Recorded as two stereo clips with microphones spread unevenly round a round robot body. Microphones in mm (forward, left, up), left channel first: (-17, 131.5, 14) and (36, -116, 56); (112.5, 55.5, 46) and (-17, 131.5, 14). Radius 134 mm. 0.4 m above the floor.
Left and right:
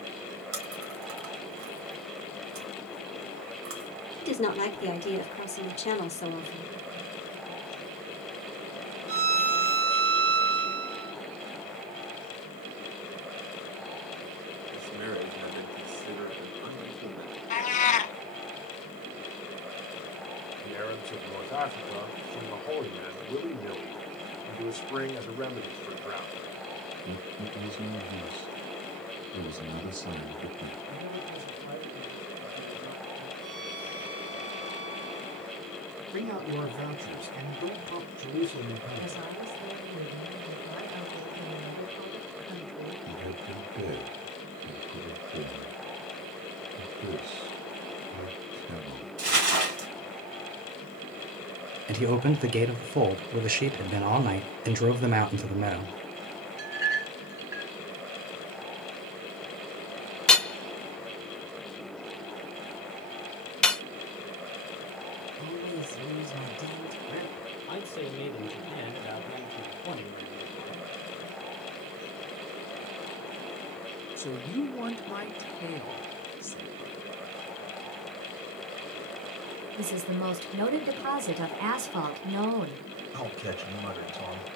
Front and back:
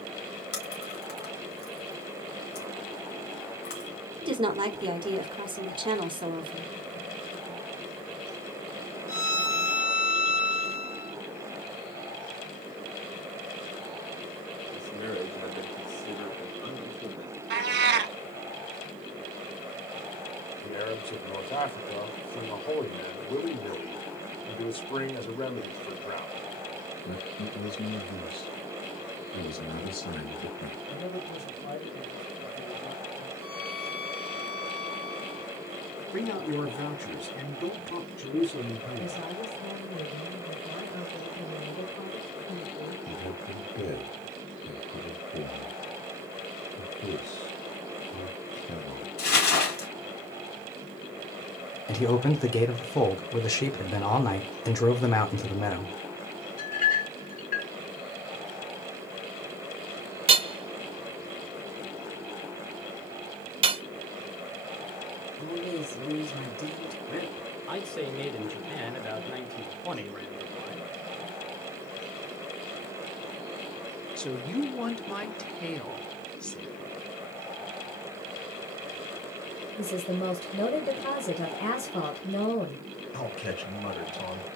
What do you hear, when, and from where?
0.5 s chewing: 40° right, 2.5 m
4.2 s a woman speaking: 140° left, 1.5 m
9.1 s a violin: 55° right, 1.5 m
14.7 s a man speaking: 100° right, 1.7 m
17.5 s a cat meowing: 165° left, 0.6 m
20.6 s a man speaking: 25° left, 2.0 m
27.1 s a man speaking: 15° right, 2.5 m
30.9 s a man speaking: 40° right, 2.5 m
33.4 s a violin: 30° right, 3 m
36.1 s a man speaking: 35° right, 3.5 m
39.0 s a woman speaking: 85° right, 2 m
43.1 s a man speaking: 45° right, 1.1 m
49.2 s crumpling: 25° right, 3.5 m
51.9 s a man speaking: 95° right, 0.8 m
56.6 s a clink: straight ahead, 2 m
60.3 s hammering: straight behind, 0.6 m
65.4 s a woman speaking: 35° right, 3.5 m
67.7 s a man speaking: 70° left, 1.2 m
74.2 s a woman speaking: 75° left, 0.8 m
79.8 s a woman speaking: 90° right, 1.4 m
83.1 s a man speaking: 5° left, 2.5 m